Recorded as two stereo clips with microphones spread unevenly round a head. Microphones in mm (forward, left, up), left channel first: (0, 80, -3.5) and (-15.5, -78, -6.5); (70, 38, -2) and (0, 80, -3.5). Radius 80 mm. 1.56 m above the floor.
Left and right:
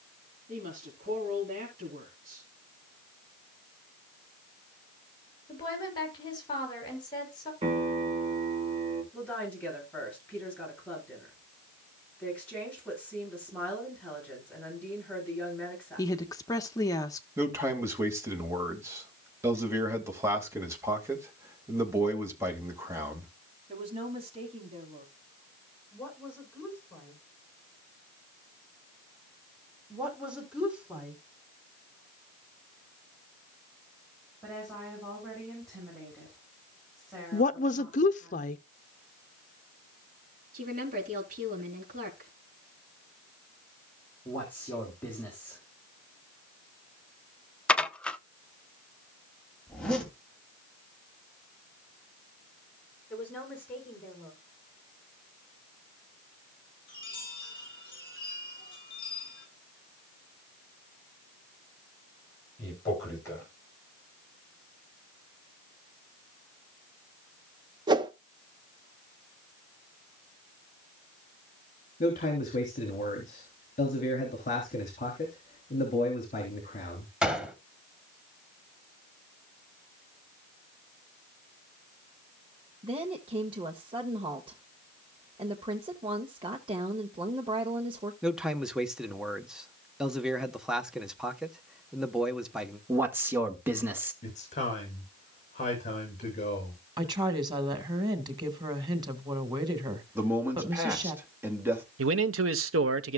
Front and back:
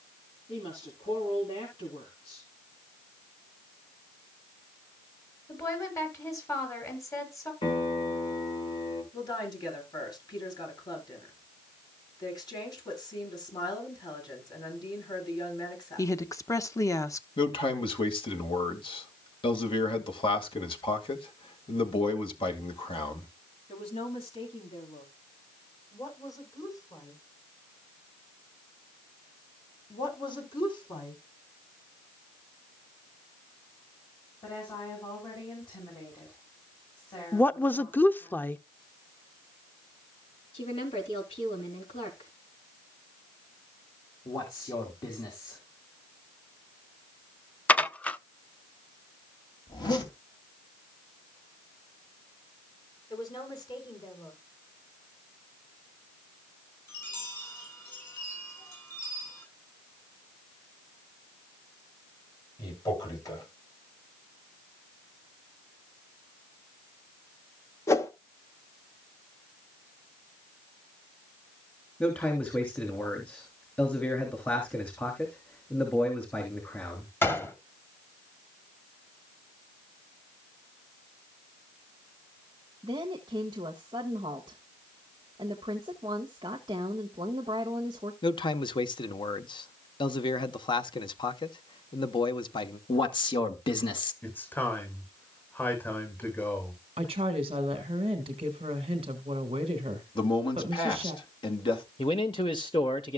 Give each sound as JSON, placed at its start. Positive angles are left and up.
{"t": 0.5, "sound": "a woman speaking", "azimuth_deg": -50, "distance_m": 3.5}
{"t": 5.5, "sound": "a woman speaking", "azimuth_deg": 20, "distance_m": 6.5}
{"t": 7.6, "sound": "a piano", "azimuth_deg": -40, "distance_m": 3.0}
{"t": 9.1, "sound": "a woman speaking", "azimuth_deg": 5, "distance_m": 9.0}
{"t": 16.0, "sound": "a woman speaking", "azimuth_deg": 15, "distance_m": 1.1}
{"t": 17.4, "sound": "a man speaking", "azimuth_deg": -20, "distance_m": 2.0}
{"t": 23.7, "sound": "a woman speaking", "azimuth_deg": -40, "distance_m": 4.0}
{"t": 25.9, "sound": "a woman speaking", "azimuth_deg": 10, "distance_m": 5.0}
{"t": 29.9, "sound": "a woman speaking", "azimuth_deg": -10, "distance_m": 4.5}
{"t": 34.4, "sound": "a woman speaking", "azimuth_deg": 0, "distance_m": 6.5}
{"t": 37.3, "sound": "a woman speaking", "azimuth_deg": 35, "distance_m": 0.8}
{"t": 40.5, "sound": "a woman speaking", "azimuth_deg": -55, "distance_m": 3.5}
{"t": 44.2, "sound": "a man speaking", "azimuth_deg": 5, "distance_m": 3.0}
{"t": 47.7, "sound": "dishes clattering", "azimuth_deg": 15, "distance_m": 0.5}
{"t": 49.7, "sound": "a zipper", "azimuth_deg": 0, "distance_m": 3.0}
{"t": 53.1, "sound": "a woman speaking", "azimuth_deg": 5, "distance_m": 5.5}
{"t": 56.9, "sound": "a chime", "azimuth_deg": 25, "distance_m": 7.5}
{"t": 62.6, "sound": "a man speaking", "azimuth_deg": 10, "distance_m": 9.5}
{"t": 67.9, "sound": "a whoosh", "azimuth_deg": -50, "distance_m": 0.8}
{"t": 72.0, "sound": "a man speaking", "azimuth_deg": 35, "distance_m": 3.0}
{"t": 77.2, "sound": "a gunshot", "azimuth_deg": -15, "distance_m": 1.5}
{"t": 82.8, "sound": "a woman speaking", "azimuth_deg": -155, "distance_m": 1.3}
{"t": 88.2, "sound": "a man speaking", "azimuth_deg": -10, "distance_m": 1.0}
{"t": 92.9, "sound": "a man speaking", "azimuth_deg": -20, "distance_m": 1.7}
{"t": 94.2, "sound": "a man speaking", "azimuth_deg": 35, "distance_m": 7.0}
{"t": 97.0, "sound": "a woman speaking", "azimuth_deg": -160, "distance_m": 1.8}
{"t": 100.2, "sound": "a man speaking", "azimuth_deg": -20, "distance_m": 2.0}
{"t": 102.0, "sound": "a man speaking", "azimuth_deg": -95, "distance_m": 1.1}